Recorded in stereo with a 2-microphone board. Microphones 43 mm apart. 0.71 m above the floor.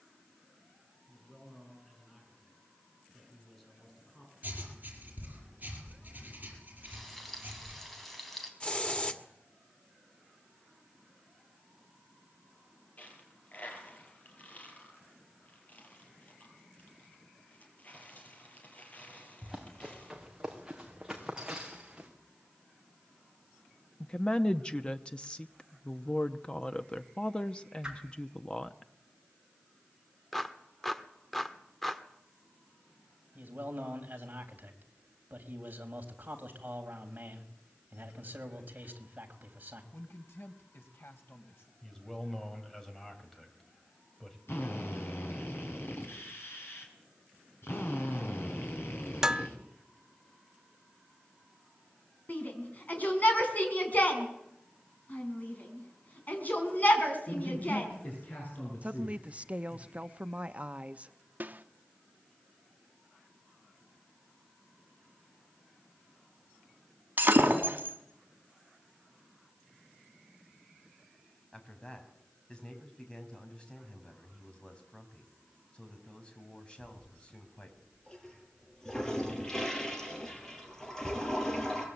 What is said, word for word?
was well known as an architect, but he was almost a competent and commanded Judah to seek the Lord God of their fathers and to do the law. He is well known as an architect, but he was a most accomplished all-round man and had considerable taste and faculty for science. When contempt is cast on this, he is well known as an architect, but leaving, and you'll never see me again. I'm leaving, and you'll never see me again. Is cast on the Suddenly the scales fell from my eyes. After that, his neighbors began to understand him better and he was less grumpy, so that those who wore shells were soon quite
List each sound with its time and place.
1.1 s a man speaking: 10° left (ahead or behind), 10 m
4.4 s writing: 40° right (ahead or behind), 7 m
6.8 s frying: 5° left (ahead or behind), 4 m
8.6 s a hiss: 30° left (ahead or behind), 1.7 m
13.0 s a dropped coin: 40° left (ahead or behind), 6 m
19.4 s running footsteps: 5° right (ahead or behind), 5.5 m; by 22.1 s 20° right (ahead or behind), 4 m
24.0 s a woman speaking: 25° left (ahead or behind), 0.8 m
27.8 s a whoosh: 15° right (ahead or behind), 5 m
30.3 s a clap: 5° left (ahead or behind), 1.4 m
33.4 s a man speaking: 45° right (ahead or behind), 4 m
39.9 s a man speaking: 70° left (ahead or behind), 3.5 m
41.8 s a man speaking: 15° left (ahead or behind), 4 m
44.5 s a drill: 70° left (ahead or behind), 5.5 m
49.2 s dishes clattering: 15° right (ahead or behind), 0.7 m
52.3 s a shout: 45° left (ahead or behind), 5.5 m
57.3 s a man speaking: 45° left (ahead or behind), 9.5 m
58.8 s a woman speaking: 35° right (ahead or behind), 0.8 m
61.4 s a snare drum: 45° right (ahead or behind), 1.0 m
67.2 s breaking glass: 50° right (ahead or behind), 3.5 m
71.5 s a man speaking: 25° left (ahead or behind), 5 m
76.8 s a toilet flushing: 15° left (ahead or behind), 5.5 m